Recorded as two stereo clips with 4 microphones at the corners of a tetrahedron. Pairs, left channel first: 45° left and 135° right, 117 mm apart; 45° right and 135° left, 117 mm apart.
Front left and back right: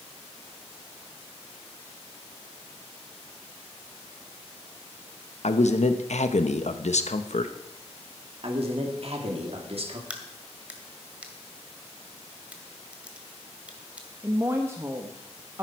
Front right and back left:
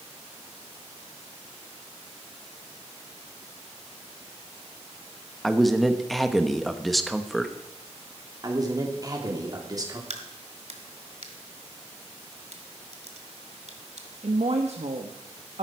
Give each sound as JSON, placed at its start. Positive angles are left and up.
{"t": 5.4, "sound": "a man speaking", "azimuth_deg": 45, "distance_m": 1.0}
{"t": 8.4, "sound": "a man speaking", "azimuth_deg": -170, "distance_m": 2.5}
{"t": 10.1, "sound": "a crack", "azimuth_deg": 145, "distance_m": 1.7}
{"t": 14.2, "sound": "a woman speaking", "azimuth_deg": 160, "distance_m": 1.0}